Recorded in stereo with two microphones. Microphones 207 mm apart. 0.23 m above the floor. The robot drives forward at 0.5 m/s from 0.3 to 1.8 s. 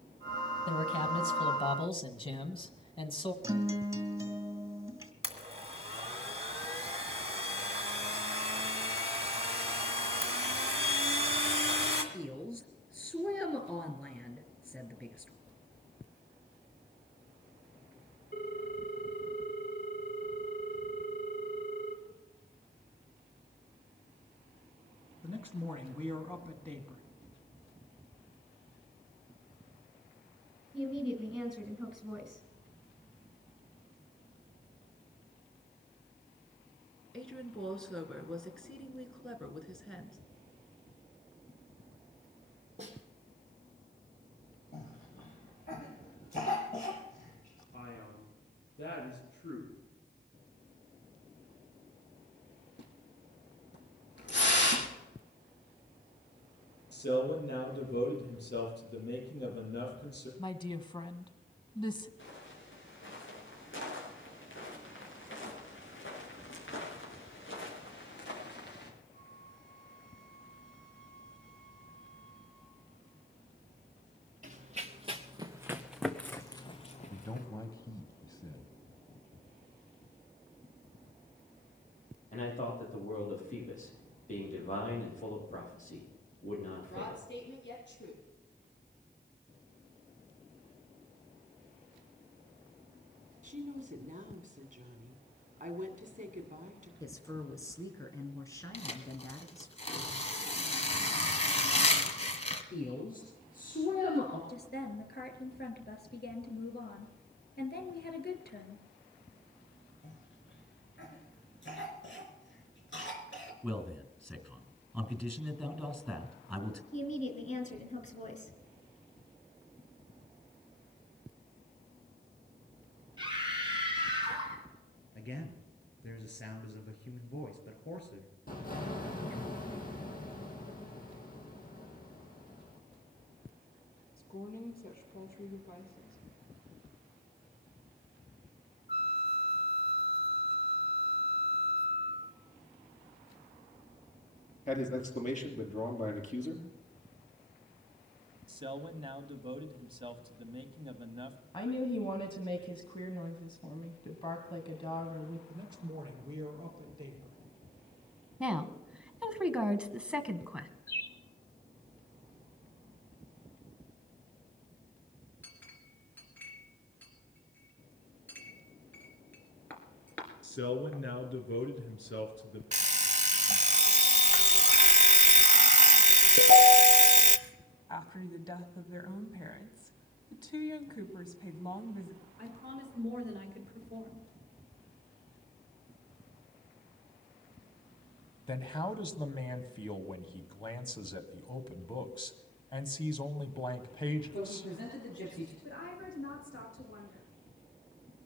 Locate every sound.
0.7 s a man speaking: 30° left (ahead or behind), 1.4 m; by 3.3 s 25° left (ahead or behind), 1.6 m
3.4 s a guitar: 15° right (ahead or behind), 1.9 m
5.2 s a blender: 30° right (ahead or behind), 2.5 m
12.1 s a woman speaking: 10° left (ahead or behind), 3.5 m
18.3 s a ringtone: 50° left (ahead or behind), 1.4 m
25.2 s a man speaking: 10° left (ahead or behind), 1.6 m
30.7 s a woman speaking: 5° right (ahead or behind), 2 m
37.1 s a woman speaking: 5° left (ahead or behind), 3 m
42.8 s a snare drum: 35° right (ahead or behind), 3.5 m
44.7 s a cough: 50° left (ahead or behind), 4 m
47.7 s a man speaking: 65° left (ahead or behind), 6 m
52.8 s a splash: 65° left (ahead or behind), 4.5 m
56.9 s a man speaking: 60° left (ahead or behind), 6.5 m
60.4 s a woman speaking: 25° left (ahead or behind), 1.4 m
62.2 s footsteps: 70° left (ahead or behind), 9 m; by 68.9 s 60° left (ahead or behind), 5.5 m
69.1 s a flute: 25° left (ahead or behind), 9.5 m
74.4 s running footsteps: 40° right (ahead or behind), 2 m; by 77.5 s 45° left (ahead or behind), 1.6 m
77.1 s a man speaking: 20° left (ahead or behind), 1.0 m
82.3 s a man speaking: 40° left (ahead or behind), 9 m
86.8 s a woman speaking: 65° left (ahead or behind), 6.5 m
93.4 s a woman speaking: 40° right (ahead or behind), 1.8 m
97.0 s a woman speaking: 15° left (ahead or behind), 3 m
98.7 s tearing paper: 35° left (ahead or behind), 1.8 m
102.7 s a woman speaking: 45° left (ahead or behind), 3 m
104.5 s a woman speaking: 55° left (ahead or behind), 3.5 m
110.0 s a cough: 70° left (ahead or behind), 4 m
113.6 s a man speaking: centre (ahead or behind), 2.5 m
116.9 s a woman speaking: 40° left (ahead or behind), 3.5 m
123.2 s a scream: 25° right (ahead or behind), 5 m
125.2 s a man speaking: 65° left (ahead or behind), 4 m
128.5 s an explosion: 50° left (ahead or behind), 3 m
134.2 s a woman speaking: 50° left (ahead or behind), 4.5 m
138.9 s a flute: 55° left (ahead or behind), 0.7 m
144.7 s a man speaking: 40° left (ahead or behind), 4.5 m
148.5 s a man speaking: 25° right (ahead or behind), 1.2 m
151.5 s a woman speaking: 25° left (ahead or behind), 1.9 m
155.5 s a man speaking: 25° right (ahead or behind), 5 m
158.4 s a woman speaking: 5° right (ahead or behind), 1.4 m
160.9 s a bird: 15° left (ahead or behind), 0.9 m
165.4 s a clink: 10° left (ahead or behind), 3 m
170.4 s a man speaking: 70° left (ahead or behind), 2.5 m
172.7 s an alarm clock: 35° right (ahead or behind), 0.6 m
176.4 s a ringtone: 65° left (ahead or behind), 2.0 m
177.9 s a woman speaking: 20° left (ahead or behind), 1.5 m
182.4 s a woman speaking: 35° right (ahead or behind), 2.5 m
188.5 s a man speaking: 25° left (ahead or behind), 1.3 m
194.3 s a man speaking: 70° left (ahead or behind), 4.5 m
195.6 s a woman speaking: 75° left (ahead or behind), 9 m